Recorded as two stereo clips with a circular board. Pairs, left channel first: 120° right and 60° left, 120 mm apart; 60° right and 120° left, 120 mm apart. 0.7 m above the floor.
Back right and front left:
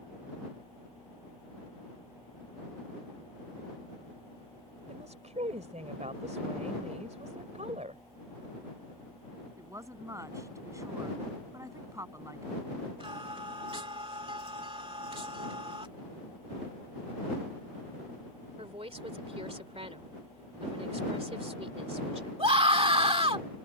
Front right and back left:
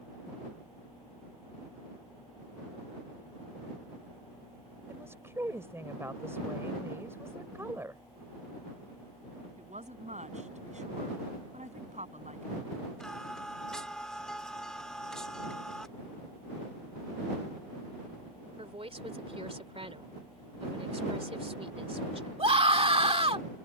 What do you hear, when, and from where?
4.9 s a woman speaking: 55° left
9.6 s a woman speaking: 125° left
13.0 s singing: 25° left
18.6 s a woman speaking: 90° left
22.4 s a scream: 90° left